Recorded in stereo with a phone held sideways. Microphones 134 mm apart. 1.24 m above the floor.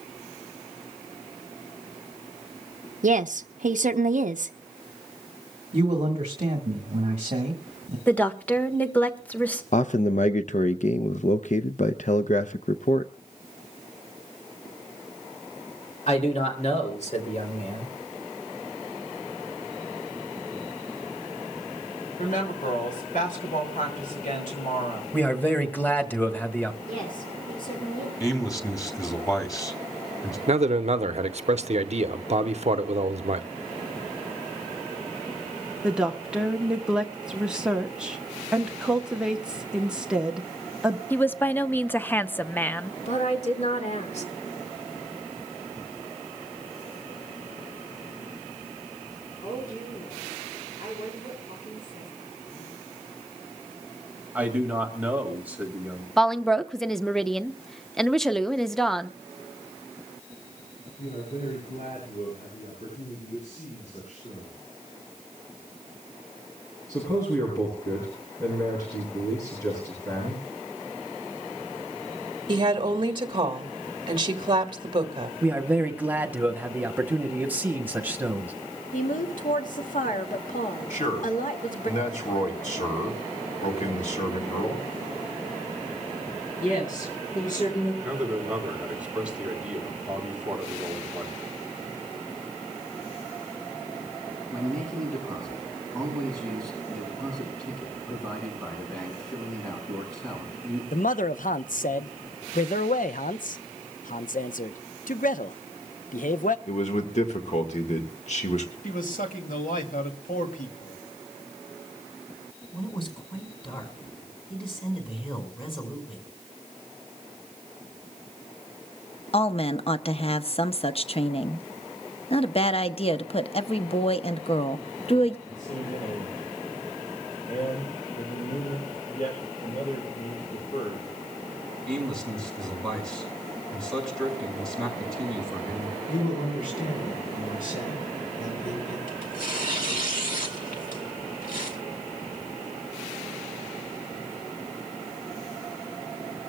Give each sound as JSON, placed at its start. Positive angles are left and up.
{"t": 3.0, "sound": "a woman speaking", "side_deg": -70, "distance_m": 0.6}
{"t": 5.7, "sound": "a man speaking", "side_deg": -50, "distance_m": 1.7}
{"t": 8.1, "sound": "a woman speaking", "side_deg": 10, "distance_m": 1.4}
{"t": 9.7, "sound": "a man speaking", "side_deg": 65, "distance_m": 0.5}
{"t": 16.1, "sound": "a man speaking", "side_deg": 55, "distance_m": 3.0}
{"t": 22.2, "sound": "a woman speaking", "side_deg": 75, "distance_m": 5.5}
{"t": 25.1, "sound": "a man speaking", "side_deg": 15, "distance_m": 1.7}
{"t": 26.9, "sound": "a woman speaking", "side_deg": 40, "distance_m": 8.0}
{"t": 28.2, "sound": "a man speaking", "side_deg": 25, "distance_m": 2.5}
{"t": 30.5, "sound": "a man speaking", "side_deg": -55, "distance_m": 0.8}
{"t": 35.8, "sound": "a woman speaking", "side_deg": -5, "distance_m": 0.9}
{"t": 41.1, "sound": "a woman speaking", "side_deg": 15, "distance_m": 0.5}
{"t": 43.0, "sound": "a woman speaking", "side_deg": 55, "distance_m": 3.0}
{"t": 49.4, "sound": "a woman speaking", "side_deg": 85, "distance_m": 9.5}
{"t": 54.4, "sound": "a man speaking", "side_deg": -10, "distance_m": 2.0}
{"t": 56.2, "sound": "a woman speaking", "side_deg": 5, "distance_m": 0.6}
{"t": 61.0, "sound": "a man speaking", "side_deg": 65, "distance_m": 9.0}
{"t": 66.9, "sound": "a man speaking", "side_deg": 25, "distance_m": 8.0}
{"t": 72.5, "sound": "a woman speaking", "side_deg": -35, "distance_m": 1.9}
{"t": 75.4, "sound": "a man speaking", "side_deg": -15, "distance_m": 1.0}
{"t": 78.9, "sound": "a woman speaking", "side_deg": 75, "distance_m": 2.0}
{"t": 80.9, "sound": "a man speaking", "side_deg": 65, "distance_m": 3.5}
{"t": 86.6, "sound": "a woman speaking", "side_deg": 75, "distance_m": 9.0}
{"t": 88.0, "sound": "a man speaking", "side_deg": -10, "distance_m": 5.5}
{"t": 94.5, "sound": "a man speaking", "side_deg": 15, "distance_m": 7.5}
{"t": 100.9, "sound": "a man speaking", "side_deg": 80, "distance_m": 0.7}
{"t": 106.7, "sound": "a man speaking", "side_deg": 60, "distance_m": 1.5}
{"t": 108.8, "sound": "a man speaking", "side_deg": 80, "distance_m": 2.5}
{"t": 112.7, "sound": "a man speaking", "side_deg": 40, "distance_m": 4.5}
{"t": 119.3, "sound": "a woman speaking", "side_deg": 45, "distance_m": 0.7}
{"t": 125.5, "sound": "a man speaking", "side_deg": 75, "distance_m": 5.0}
{"t": 131.9, "sound": "a man speaking", "side_deg": 5, "distance_m": 5.5}
{"t": 136.1, "sound": "a man speaking", "side_deg": 75, "distance_m": 9.0}
{"t": 139.1, "sound": "tearing paper", "side_deg": 90, "distance_m": 2.5}